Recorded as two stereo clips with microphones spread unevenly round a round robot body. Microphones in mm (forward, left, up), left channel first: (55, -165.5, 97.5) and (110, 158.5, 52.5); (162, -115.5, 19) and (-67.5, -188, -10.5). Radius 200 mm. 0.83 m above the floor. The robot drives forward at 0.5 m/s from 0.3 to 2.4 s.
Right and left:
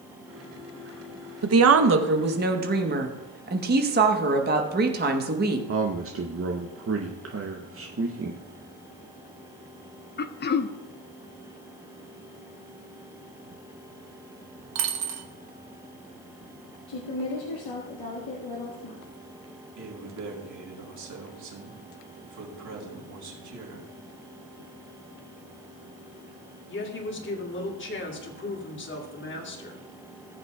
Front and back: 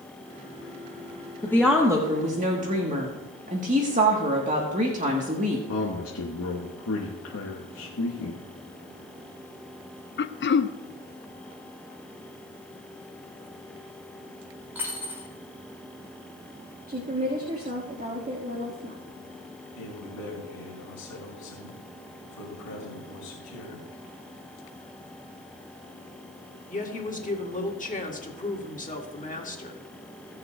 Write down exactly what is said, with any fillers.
But the onlooker was no dreamer, and T saw her about three times a week. I must have grown pretty tired of squeaking. She permitted herself a delicate little smile. It'll be barricaded ourselves, and for the present more secure. Yet he was given little chance to prove himself the master.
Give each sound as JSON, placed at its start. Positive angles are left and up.
{"t": 1.4, "sound": "a woman speaking", "azimuth_deg": 100, "distance_m": 0.7}
{"t": 5.7, "sound": "a man speaking", "azimuth_deg": 40, "distance_m": 0.8}
{"t": 10.2, "sound": "throat clearing", "azimuth_deg": -35, "distance_m": 0.6}
{"t": 14.8, "sound": "a dropped coin", "azimuth_deg": 110, "distance_m": 1.0}
{"t": 16.9, "sound": "a woman speaking", "azimuth_deg": -115, "distance_m": 1.7}
{"t": 19.8, "sound": "a man speaking", "azimuth_deg": 55, "distance_m": 4.5}
{"t": 26.7, "sound": "a woman speaking", "azimuth_deg": -40, "distance_m": 2.0}